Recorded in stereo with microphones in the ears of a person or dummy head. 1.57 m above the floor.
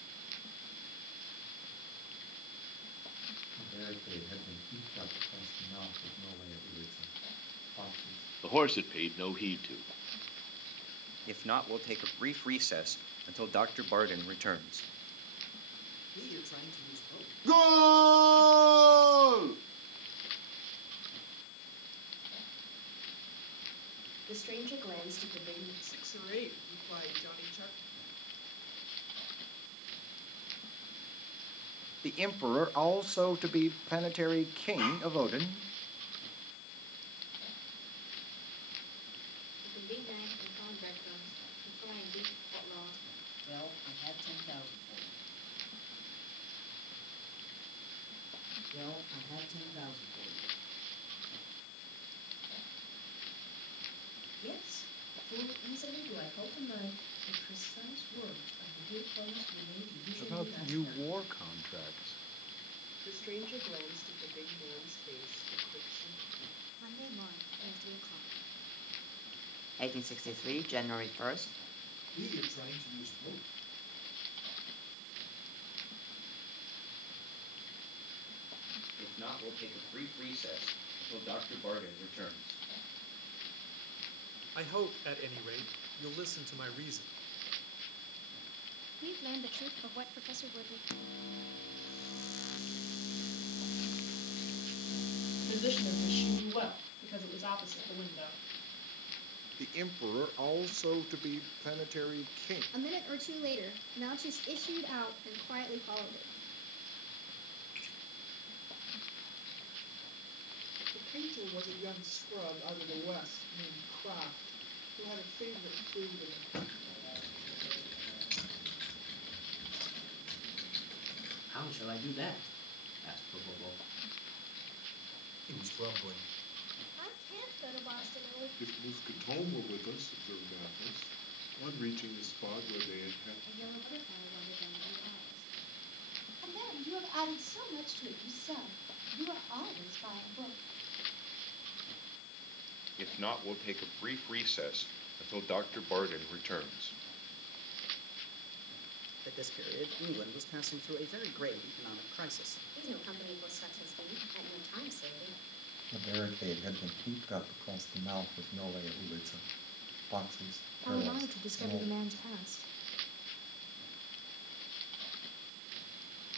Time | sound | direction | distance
3.6 | a man speaking | 15° left (ahead or behind) | 6 m
8.4 | a man speaking | 10° left (ahead or behind) | 0.9 m
11.3 | a man speaking | 50° right (ahead or behind) | 0.7 m
16.1 | a man speaking | 80° left | 3.5 m
17.4 | a shout | 70° right (ahead or behind) | 0.8 m
24.3 | a woman speaking | 15° right (ahead or behind) | 3.5 m
25.8 | a woman speaking | 75° left (ahead or behind) | 2.5 m
32.0 | a man speaking | 5° right (ahead or behind) | 0.7 m
34.8 | a dog barking | 70° left (ahead or behind) | 8.5 m
39.6 | a woman speaking | 55° left (ahead or behind) | 9 m
43.5 | a woman speaking | 45° left (ahead or behind) | 3.5 m
48.7 | a woman speaking | 25° right (ahead or behind) | 6 m
54.4 | a woman speaking | 55° left (ahead or behind) | 5.5 m
60.2 | a man speaking | centre (ahead or behind) | 0.6 m
63.0 | a woman speaking | 5° right (ahead or behind) | 2 m
66.8 | a woman speaking | 85° right | 1.8 m
69.8 | a man speaking | 5° left (ahead or behind) | 1.2 m
72.1 | a man speaking | 40° left (ahead or behind) | 7 m
79.0 | a man speaking | centre (ahead or behind) | 7.5 m
84.5 | a man speaking | 75° right (ahead or behind) | 1.3 m
89.0 | a woman speaking | 55° right (ahead or behind) | 1.0 m
90.9 | a microwave | 80° left | 0.5 m
95.4 | a woman speaking | 40° left (ahead or behind) | 4 m
99.6 | a man speaking | 55° right (ahead or behind) | 0.6 m
102.7 | a woman speaking | 55° right (ahead or behind) | 1.0 m
107.8 | a finger snap | 15° left (ahead or behind) | 7.5 m
110.9 | a woman speaking | 45° right (ahead or behind) | 6 m
116.5 | typing on a keyboard | 10° left (ahead or behind) | 6.5 m
121.5 | a man speaking | 5° left (ahead or behind) | 4.5 m
125.5 | a man speaking | 55° right (ahead or behind) | 2.5 m
127.0 | a woman speaking | 40° right (ahead or behind) | 2 m
128.6 | a man speaking | 60° left (ahead or behind) | 2 m
133.4 | a woman speaking | 50° left (ahead or behind) | 4.5 m
136.4 | a woman speaking | 25° right (ahead or behind) | 4 m
143.0 | a man speaking | 10° left (ahead or behind) | 1.5 m
149.2 | a man speaking | 70° right (ahead or behind) | 1.5 m
152.8 | a woman speaking | 80° right | 2.5 m
155.9 | a man speaking | 20° right (ahead or behind) | 2.5 m
160.8 | a woman speaking | 45° right (ahead or behind) | 2 m